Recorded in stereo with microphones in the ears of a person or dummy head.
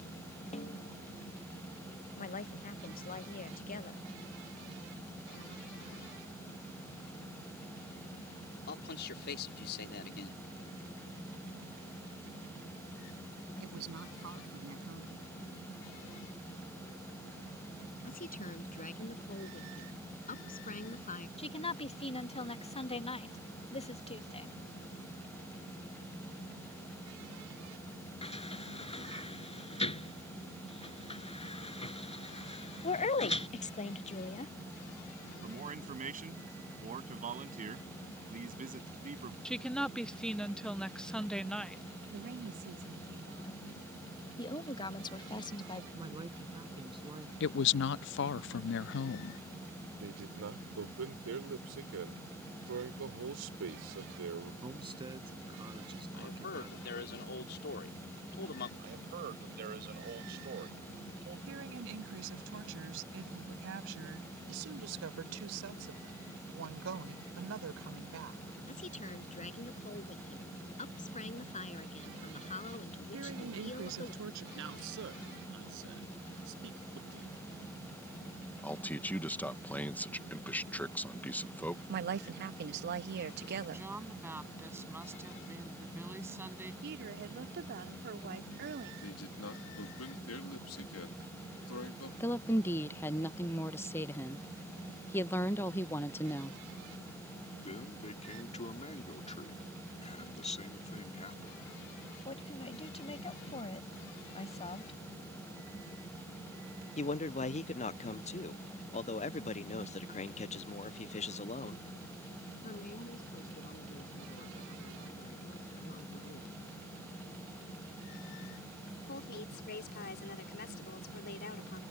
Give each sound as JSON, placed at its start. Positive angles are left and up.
{"t": 0.5, "sound": "a snare drum", "side_deg": 35}
{"t": 2.2, "sound": "a woman speaking", "side_deg": 40}
{"t": 8.7, "sound": "a man speaking", "side_deg": 55}
{"t": 13.6, "sound": "a woman speaking", "side_deg": -75}
{"t": 18.0, "sound": "a woman speaking", "side_deg": 40}
{"t": 21.4, "sound": "a woman speaking", "side_deg": 30}
{"t": 28.2, "sound": "a sliding door", "side_deg": 30}
{"t": 32.8, "sound": "a woman speaking", "side_deg": 30}
{"t": 35.4, "sound": "a man speaking", "side_deg": -45}
{"t": 39.5, "sound": "a woman speaking", "side_deg": 5}
{"t": 42.1, "sound": "a woman speaking", "side_deg": -60}
{"t": 44.4, "sound": "a woman speaking", "side_deg": 25}
{"t": 46.0, "sound": "a woman speaking", "side_deg": -30}
{"t": 47.4, "sound": "a woman speaking", "side_deg": 65}
{"t": 50.0, "sound": "a man speaking", "side_deg": -80}
{"t": 54.6, "sound": "a man speaking", "side_deg": -25}
{"t": 56.1, "sound": "a man speaking", "side_deg": 60}
{"t": 58.8, "sound": "a man speaking", "side_deg": -50}
{"t": 61.5, "sound": "a woman speaking", "side_deg": -75}
{"t": 64.5, "sound": "a woman speaking", "side_deg": -85}
{"t": 68.7, "sound": "a woman speaking", "side_deg": 35}
{"t": 73.1, "sound": "a woman speaking", "side_deg": -90}
{"t": 74.5, "sound": "a man speaking", "side_deg": -65}
{"t": 78.6, "sound": "a man speaking", "side_deg": 5}
{"t": 81.9, "sound": "a woman speaking", "side_deg": -60}
{"t": 83.7, "sound": "a woman speaking", "side_deg": -10}
{"t": 86.8, "sound": "a woman speaking", "side_deg": -60}
{"t": 89.0, "sound": "a man speaking", "side_deg": 80}
{"t": 92.2, "sound": "a woman speaking", "side_deg": 15}
{"t": 97.6, "sound": "a man speaking", "side_deg": 30}
{"t": 102.2, "sound": "a woman speaking", "side_deg": 30}
{"t": 107.0, "sound": "a man speaking", "side_deg": 30}
{"t": 112.6, "sound": "a woman speaking", "side_deg": 40}
{"t": 119.1, "sound": "a woman speaking", "side_deg": 55}